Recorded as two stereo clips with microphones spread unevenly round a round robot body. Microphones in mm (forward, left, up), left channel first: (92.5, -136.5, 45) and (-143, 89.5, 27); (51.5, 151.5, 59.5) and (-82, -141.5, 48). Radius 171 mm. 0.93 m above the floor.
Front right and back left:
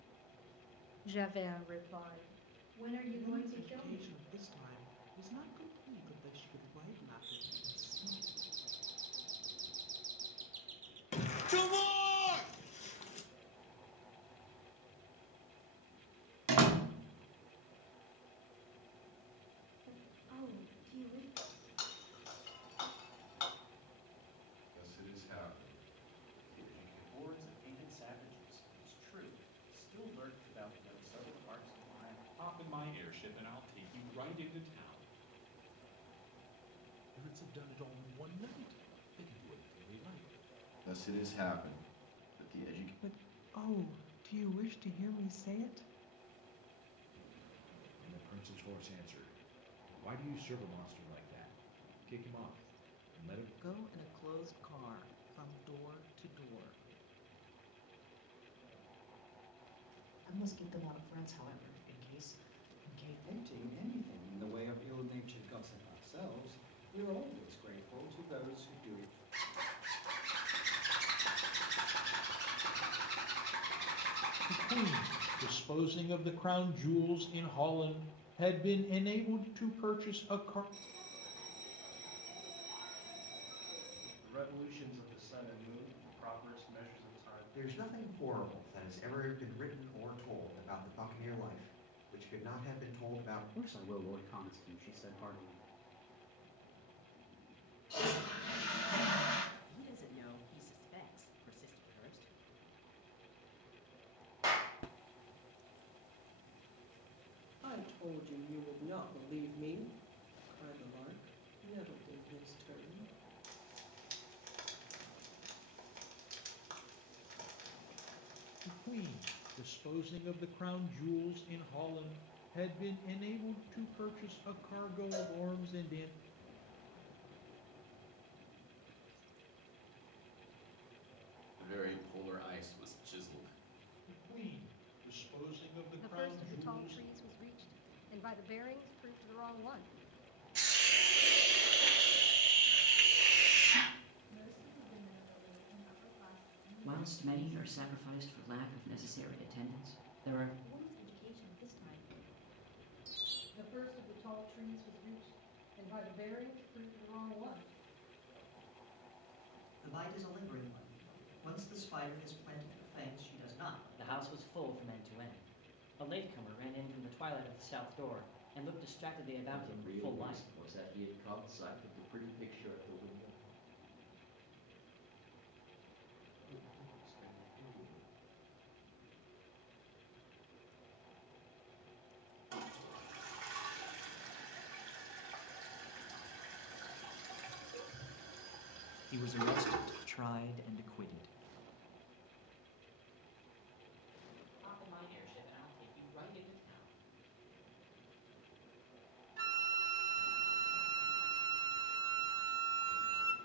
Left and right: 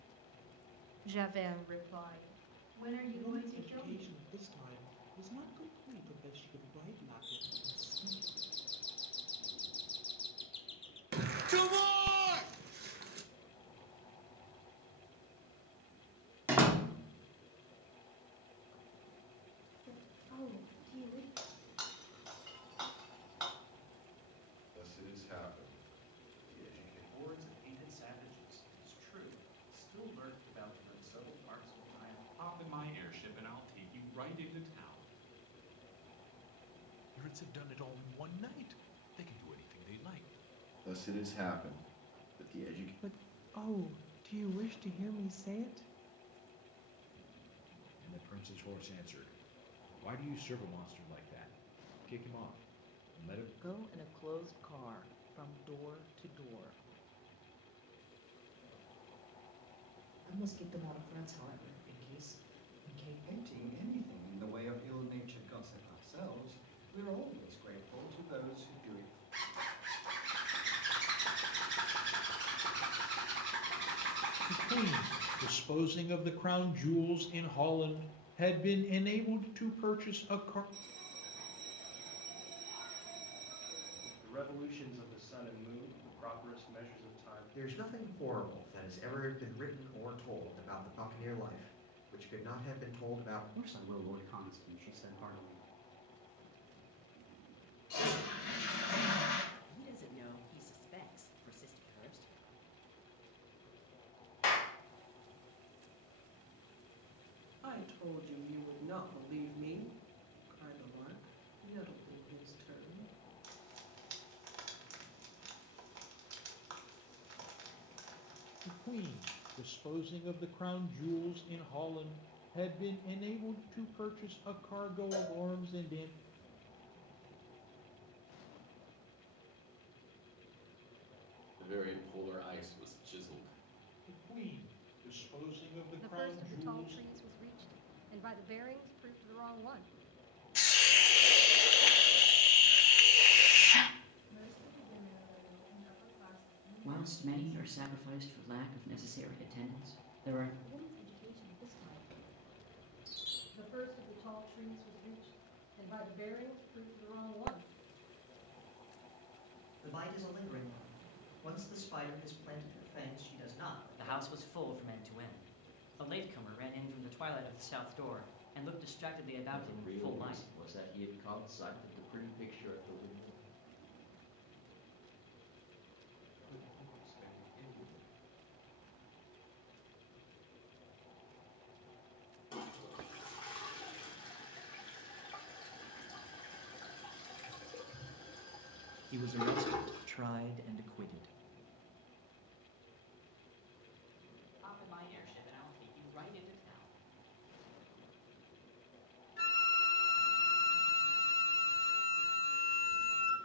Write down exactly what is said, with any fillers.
Javel replied, "When are you going Lily's to kill me?" agitation this time was not complete until she could write Latin and speak it. Two more! Oh, dude. Acidus happened. The educated. Hordes of painted savages, it is true, still lurked about the southern parts of the planet. Hop in my airship and I'll take you right into town. Pirates have done it all in one night. They can do anything they like. Thus it has happened that the educated. But, oh, do you wish to hear me say it? And the prince's horse answered, "Why do you serve a monster like that? Kick him off and let him go in a closed car from door to door." I must get them out of France, however, in case, in case. Painting anything in the way of ill-natured gossip ourselves, we are always grateful to those who do it. The Queen, disposing of the crown jewels in Holland, had been enabled to purchase a car. The revolutions of the sun and moon are the properest measures of time. There's nothing horrible that has ever been written or told about the buccaneer life, which could not have been told about. "Of course I will, Lord Coniston," she said heartily. He doesn't know, he suspects, persisted Hurst. "I told you you would not believe me," cried the lark, nettled in his turn. The Queen, disposing of the crown jewels in Holland, had been enabled to purchase a cargo of arms and ammunition. The very polar ice was chiseled. The Queen, disposing of the, the crown jewels. The first of the tall trees was reached, and by the bearings proved the wrong one. Whilst many are sacrificed for lack of necessary attendance, there are. The woman's education this time. The first of the tall trees was reached, and by the bearings proved the wrong one. The bite is a lingering one. Once the spider has planted her fangs, she does not let go. The house was full from end to end. A latecomer ran in from the twilight of the south door, and looked distractedly about him full light. Was that he had caught sight of the pretty picture at the window. Good books and everything. He was arrested, tried, and acquitted. Hop in my airship and I'll take you right into town.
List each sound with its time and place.
1.1 s a woman speaking: 85° right, 0.5 m; by 4.1 s 160° right, 3 m
3.1 s a woman speaking: straight behind, 1.2 m
7.2 s a doorbell: 120° left, 0.7 m
11.1 s a shout: 100° right, 0.8 m
16.5 s a door slam: 160° left, 1.8 m
19.9 s a woman speaking: 130° left, 1.9 m
21.4 s breaking glass: 25° right, 1.7 m
24.7 s a man speaking: 155° left, 4 m
27.1 s a man speaking: 150° right, 3.5 m
32.4 s a man speaking: 150° right, 1.7 m
37.2 s a man speaking: 65° left, 0.6 m
40.9 s a man speaking: 25° right, 1.0 m
43.0 s a woman speaking: 25° right, 0.6 m
48.0 s a man speaking: 110° left, 0.8 m
53.6 s a woman speaking: 20° right, 0.7 m
60.2 s a woman speaking: 40° right, 1.2 m
63.3 s a man speaking: 150° right, 1.9 m
69.3 s a zipper: 170° right, 1.8 m
74.5 s a man speaking: 25° left, 0.9 m
80.7 s a bell: 155° right, 3.5 m
84.2 s a man speaking: 155° left, 1.7 m
87.5 s a man speaking: 15° left, 2.5 m
93.5 s a man speaking: 125° right, 0.9 m
97.9 s a toilet flushing: 35° left, 3.5 m
99.5 s a woman speaking: 5° left, 1.1 m
104.4 s a clap: 55° left, 1.7 m
107.6 s a woman speaking: 155° right, 1.8 m
113.4 s frying: 160° right, 1.6 m
118.7 s a man speaking: 5° right, 0.5 m
125.1 s a cowbell: 65° left, 4 m
131.6 s a man speaking: 170° left, 2.5 m
134.1 s a man speaking: 5° right, 1.9 m
136.0 s a woman speaking: 80° right, 0.6 m
140.6 s a hiss: 75° left, 0.6 m
144.3 s a woman speaking: 85° left, 4 m
146.8 s a man speaking: 175° right, 1.2 m
150.6 s a woman speaking: 35° right, 1.2 m
152.1 s a chime: 160° left, 4.5 m
153.5 s a woman speaking: 35° left, 2 m
159.8 s a man speaking: 5° left, 3.5 m
164.0 s a man speaking: 30° left, 1.3 m
169.5 s a man speaking: 85° left, 1.4 m
176.3 s a man speaking: 65° left, 2 m
182.5 s a toilet flushing: 140° left, 1.0 m
189.1 s a man speaking: 70° right, 0.7 m
194.6 s a man speaking: 30° left, 2.5 m
199.4 s a flute: 120° left, 1.5 m